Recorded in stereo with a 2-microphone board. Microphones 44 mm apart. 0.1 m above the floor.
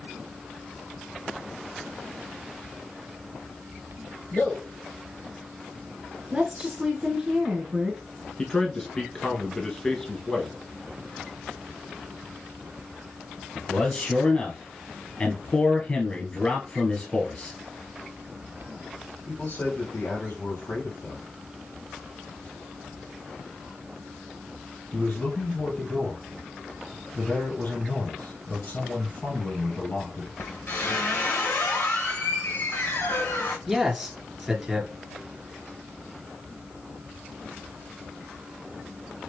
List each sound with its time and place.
4.3 s a man speaking: 40° left (ahead or behind), 2.5 m
6.3 s a woman speaking: 20° right (ahead or behind), 1.1 m
8.4 s a man speaking: 20° left (ahead or behind), 1.1 m
13.6 s a man speaking: 25° left (ahead or behind), 1.9 m
19.3 s a man speaking: 60° left (ahead or behind), 3 m
24.9 s a man speaking: 50° left (ahead or behind), 2.5 m
30.4 s a squeak: 60° left (ahead or behind), 2 m
33.7 s a man speaking: 5° right (ahead or behind), 1.7 m